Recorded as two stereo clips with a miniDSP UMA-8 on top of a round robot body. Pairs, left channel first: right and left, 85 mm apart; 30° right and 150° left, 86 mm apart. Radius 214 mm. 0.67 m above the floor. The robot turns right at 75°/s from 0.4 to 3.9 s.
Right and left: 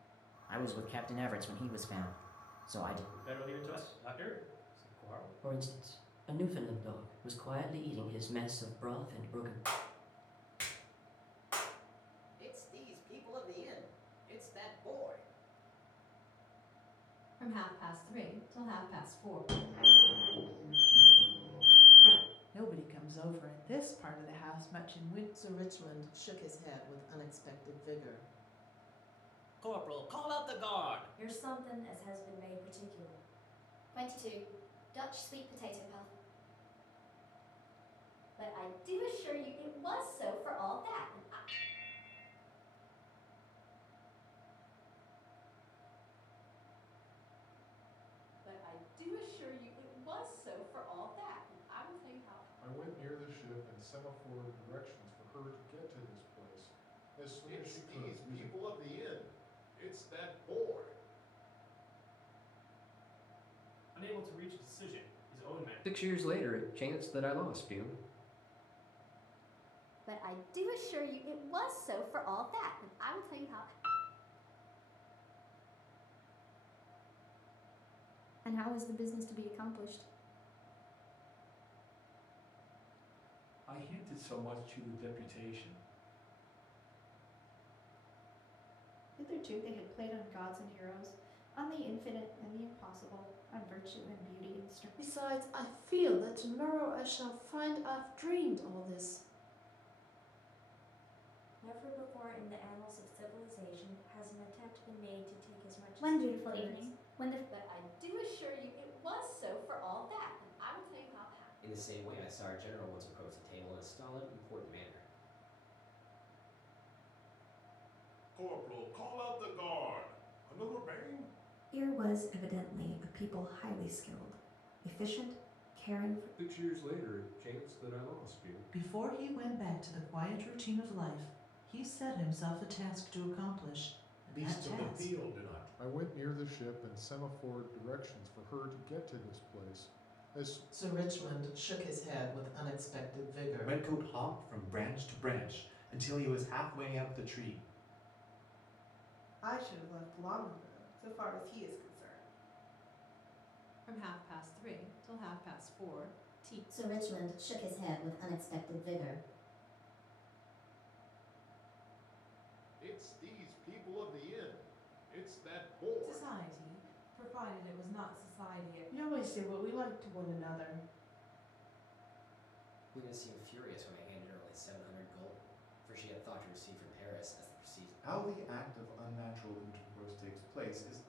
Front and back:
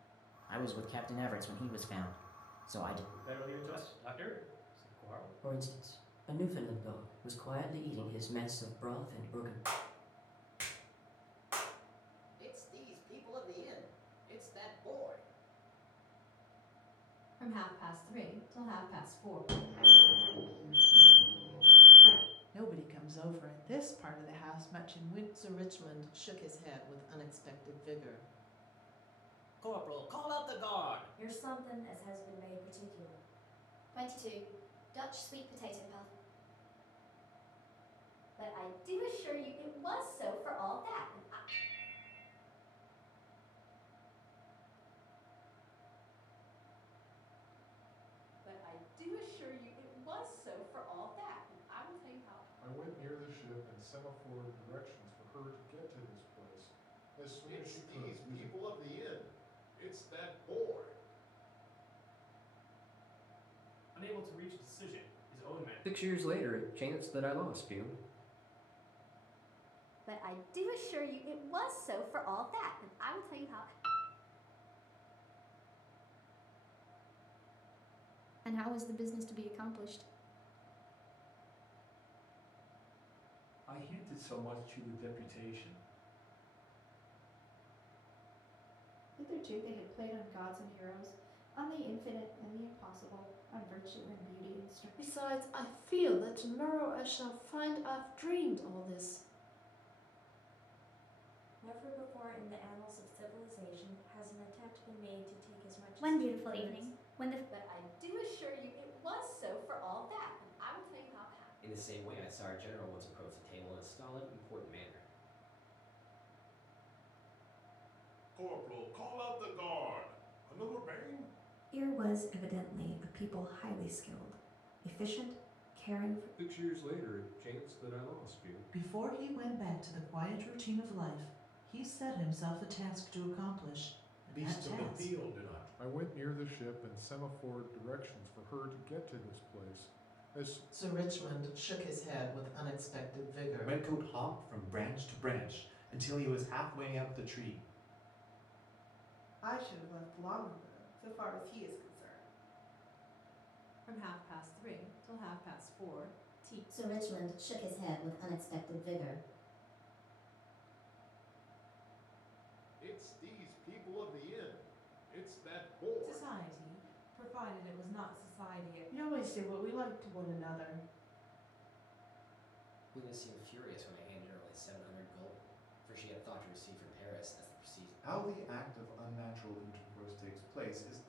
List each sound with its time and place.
0.5 s a man speaking: 55° right, 0.6 m; by 3.0 s 135° left, 0.6 m
3.1 s a man speaking: 165° left, 0.9 m; by 5.3 s 140° right, 0.9 m
5.4 s a man speaking: 15° left, 0.7 m
9.7 s a clap: 150° right, 1.0 m
12.4 s a man speaking: 150° left, 1.1 m
17.4 s a woman speaking: 70° right, 1.6 m
19.5 s a fire alarm: 175° right, 1.9 m
22.5 s a woman speaking: 140° right, 0.7 m
25.4 s a woman speaking: 130° right, 0.7 m
29.6 s a man speaking: 5° right, 0.6 m
31.2 s a woman speaking: 5° left, 1.3 m
33.9 s a woman speaking: 160° right, 1.2 m
38.4 s a woman speaking: 70° right, 1.5 m
41.5 s a bell: 5° left, 0.8 m
48.5 s a woman speaking: 115° left, 0.9 m
52.6 s a man speaking: 165° right, 1.1 m
57.5 s a man speaking: 20° right, 1.3 m
64.0 s a man speaking: 60° right, 1.6 m
65.8 s a man speaking: 160° right, 0.7 m
70.1 s a woman speaking: 110° left, 0.5 m
73.8 s a piano: 50° left, 0.6 m
78.5 s a woman speaking: 125° right, 0.6 m
83.7 s a man speaking: 5° right, 1.3 m
89.2 s a woman speaking: 175° right, 1.0 m
95.0 s a woman speaking: 35° left, 0.6 m
101.6 s a woman speaking: 150° right, 1.6 m
106.0 s a woman speaking: 120° right, 0.8 m
107.5 s a woman speaking: 115° left, 0.8 m
111.6 s a man speaking: 85° right, 0.9 m
118.4 s a man speaking: 150° right, 1.0 m
121.7 s a woman speaking: 110° left, 1.3 m
126.4 s a man speaking: 120° left, 1.2 m
128.7 s a woman speaking: 175° right, 0.8 m
134.3 s a man speaking: 120° left, 0.9 m
135.8 s a man speaking: 85° right, 0.5 m
140.7 s a woman speaking: 80° right, 1.6 m
143.7 s a man speaking: 150° right, 1.2 m
149.4 s a woman speaking: 50° right, 1.0 m
153.9 s a woman speaking: 10° right, 0.8 m
156.7 s a woman speaking: 55° right, 1.6 m
162.8 s a man speaking: 20° left, 0.7 m
166.0 s a woman speaking: 120° left, 1.3 m
168.9 s a woman speaking: 90° right, 1.4 m
172.9 s a man speaking: 45° right, 0.8 m
178.0 s a man speaking: 60° right, 1.1 m